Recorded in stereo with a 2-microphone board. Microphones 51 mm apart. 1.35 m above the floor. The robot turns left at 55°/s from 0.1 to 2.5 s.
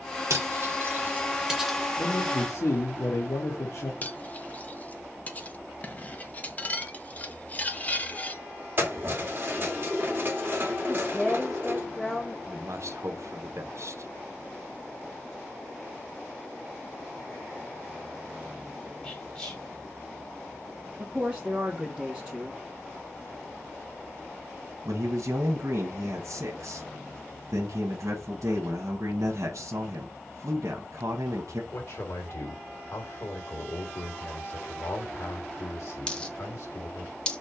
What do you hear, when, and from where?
0.3 s cutlery clinking: 65° right (ahead or behind), 1.4 m; by 1.8 s 5° left (ahead or behind), 1.4 m
2.0 s a man speaking: 80° left, 1.8 m; by 3.9 s 70° left (ahead or behind), 1.8 m
4.0 s cutlery clinking: 30° left (ahead or behind), 1.0 m
8.8 s keys jangling: 40° right (ahead or behind), 1.9 m
10.9 s a woman speaking: 10° left (ahead or behind), 0.8 m
12.5 s a man speaking: 65° right (ahead or behind), 1.1 m
19.0 s whispering: 35° left (ahead or behind), 1.3 m
21.0 s a woman speaking: 15° right (ahead or behind), 1.7 m
24.9 s a man speaking: 80° right, 1.3 m
31.7 s a man speaking: 75° left (ahead or behind), 4 m
36.1 s a dropped coin: 20° left (ahead or behind), 0.9 m